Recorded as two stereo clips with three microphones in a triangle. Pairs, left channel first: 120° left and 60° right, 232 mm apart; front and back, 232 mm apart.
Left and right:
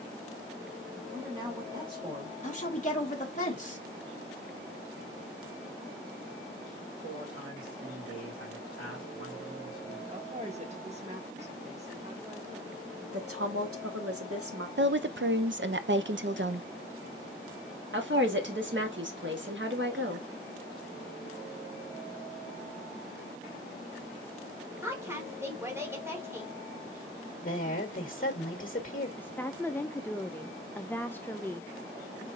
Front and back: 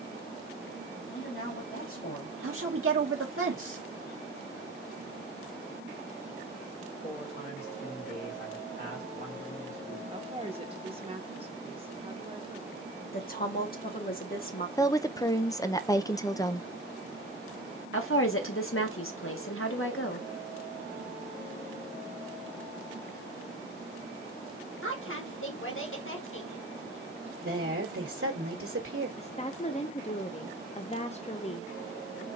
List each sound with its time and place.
1.1 s a woman speaking: 10° left, 2 m
2.4 s a woman speaking: 175° left, 0.9 m
7.0 s a man speaking: 45° right, 2 m
10.1 s a woman speaking: 115° right, 1.6 m
13.1 s a woman speaking: 50° right, 1.4 m
14.8 s a woman speaking: 75° right, 0.6 m
17.9 s a woman speaking: 25° right, 1.4 m
24.8 s a woman speaking: 20° left, 1.4 m
27.4 s a woman speaking: 170° left, 1.2 m
29.2 s a woman speaking: 40° left, 0.5 m